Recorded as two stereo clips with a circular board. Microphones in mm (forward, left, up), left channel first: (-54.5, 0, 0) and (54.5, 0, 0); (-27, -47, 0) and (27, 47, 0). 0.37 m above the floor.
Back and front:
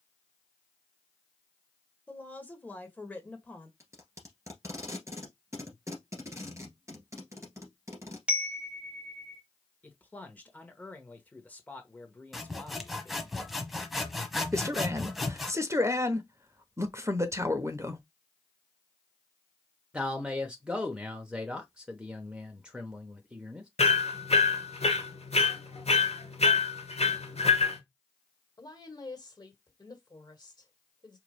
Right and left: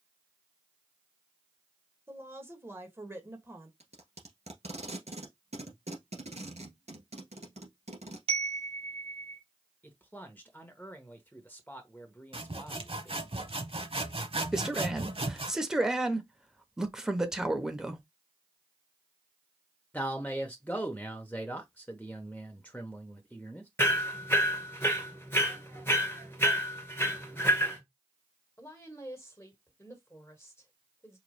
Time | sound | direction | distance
2.1 | a woman speaking | 115° left | 1.5 m
3.8 | tape being pulled | 65° left | 1.6 m
8.3 | a chime | 80° left | 1.7 m
9.8 | a man speaking | 140° right | 1.0 m
12.3 | sawing | 90° left | 0.9 m
14.5 | a man speaking | 20° right | 0.8 m
19.9 | a man speaking | 65° right | 0.8 m
23.8 | hammering | 170° left | 1.3 m
28.6 | a woman speaking | 170° right | 1.6 m